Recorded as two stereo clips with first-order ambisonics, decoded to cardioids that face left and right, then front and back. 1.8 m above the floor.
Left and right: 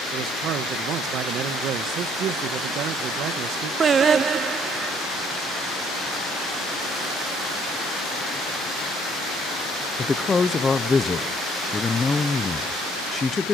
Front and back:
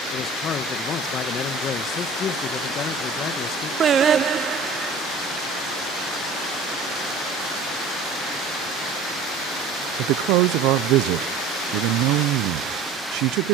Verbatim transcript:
It was charged at once by the men in gray, so fiercely that the guards were glad to escape. At the close of our visit, with a knowing look, she took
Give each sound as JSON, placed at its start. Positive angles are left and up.
{"t": 0.1, "sound": "a man speaking", "azimuth_deg": -50, "distance_m": 1.2}
{"t": 3.8, "sound": "singing", "azimuth_deg": -140, "distance_m": 0.6}
{"t": 10.0, "sound": "a woman speaking", "azimuth_deg": 165, "distance_m": 0.9}